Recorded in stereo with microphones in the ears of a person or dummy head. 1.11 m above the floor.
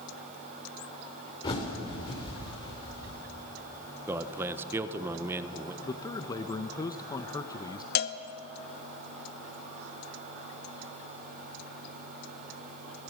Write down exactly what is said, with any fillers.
God plants guilt among men. The third labor imposed upon Hercules.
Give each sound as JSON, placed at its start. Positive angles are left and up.
{"t": 1.4, "sound": "a bird", "side_deg": 30, "distance_m": 3.5}
{"t": 4.1, "sound": "a man speaking", "side_deg": -15, "distance_m": 0.9}
{"t": 5.8, "sound": "a man speaking", "side_deg": 25, "distance_m": 0.5}
{"t": 8.0, "sound": "a cowbell", "side_deg": 50, "distance_m": 0.9}